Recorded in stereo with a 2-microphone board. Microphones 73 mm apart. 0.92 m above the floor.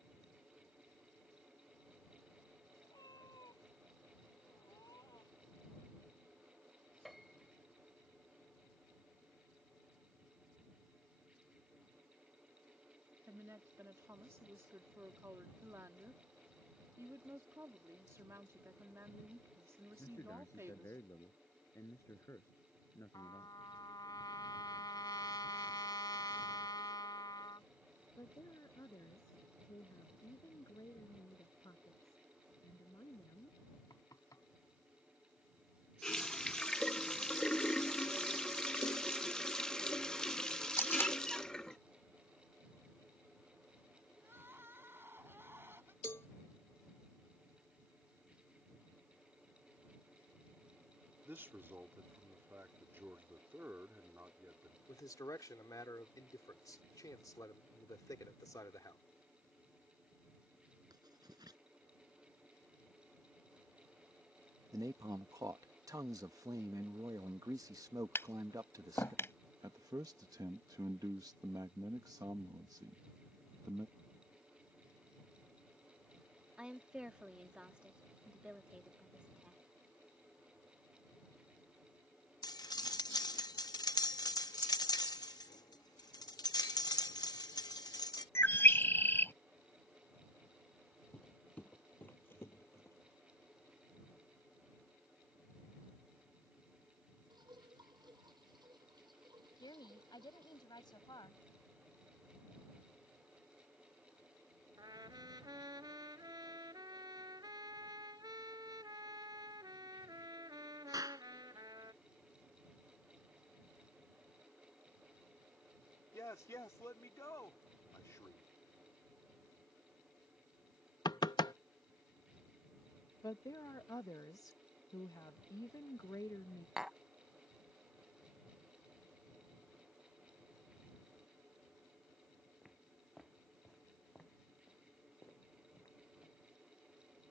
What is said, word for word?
Had Minette been a Thomas who whispered fur-collared Philander, he would most probably have surmounted that unmanly weakness and received Mister all Darcy favors. Said very little, and Mister Hurst nothing at all. But there are others who have even greater need of pockets, and among them... This resulted from the fact that George the Third had not yet been... With his direction a matter of indifference, chance led him into the thicket at the side of the house. The napalm caught. Tongues of flame and roiling, greasy smoke climbed up to the sky. At the first attempt to induce the magnetic somnolency, the me- I am fearfully exhausted and debilitated by this attack. Dear me, I didn't mean to ride so far. Yes, yes, let me go! I shrieked. But there are others who have even greater need.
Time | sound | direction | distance
2.8 | a cat meowing | 70° left (ahead or behind) | ?
7.0 | a piano | centre (ahead or behind) | ?
13.3 | a woman speaking | 40° right (ahead or behind) | ?
20.0 | a man speaking | 40° left (ahead or behind) | ?
23.1 | a trumpet | 60° left (ahead or behind) | ?
28.2 | a woman speaking | 50° left (ahead or behind) | ?
33.9 | knocking | 55° left (ahead or behind) | ?
36.0 | a running tap | 10° left (ahead or behind) | ?
40.8 | tape being pulled | 35° left (ahead or behind) | ?
44.2 | crying | 30° right (ahead or behind) | ?
46.0 | a cowbell | 35° left (ahead or behind) | ?
51.2 | a man speaking | 30° right (ahead or behind) | ?
54.9 | a man speaking | 55° left (ahead or behind) | ?
60.9 | writing | 70° right (ahead or behind) | ?
64.7 | a man speaking | 55° right (ahead or behind) | ?
68.2 | tapping | 35° left (ahead or behind) | ?
69.6 | a man speaking | 55° right (ahead or behind) | ?
76.6 | a woman speaking | 15° right (ahead or behind) | ?
82.4 | cutlery clinking | 65° left (ahead or behind) | ?
88.3 | a bird | 35° left (ahead or behind) | ?
91.1 | footsteps | 15° left (ahead or behind) | ?
97.3 | dripping | 85° right | ?
99.6 | a woman speaking | 85° left | ?
104.8 | a trumpet | 65° right (ahead or behind) | ?
110.9 | a clap | 55° right (ahead or behind) | ?
116.1 | a man speaking | 45° left (ahead or behind) | ?
121.0 | knocking | 75° left (ahead or behind) | ?
123.2 | a woman speaking | 50° left (ahead or behind) | ?
126.8 | tapping | 10° right (ahead or behind) | ?
132.6 | footsteps | 5° right (ahead or behind) | ?